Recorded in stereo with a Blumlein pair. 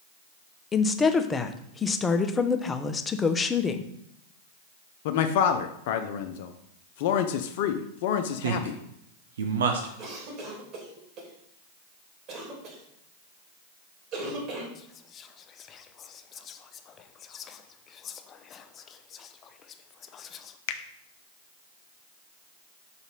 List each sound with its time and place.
0.7 s a woman speaking: 15° left, 0.7 m
5.0 s a man speaking: 50° left, 0.6 m
8.4 s a man speaking: 65° right, 0.8 m
10.0 s a cough: 40° right, 3 m
14.8 s whispering: 25° left, 0.7 m
20.7 s a finger snap: 50° left, 0.6 m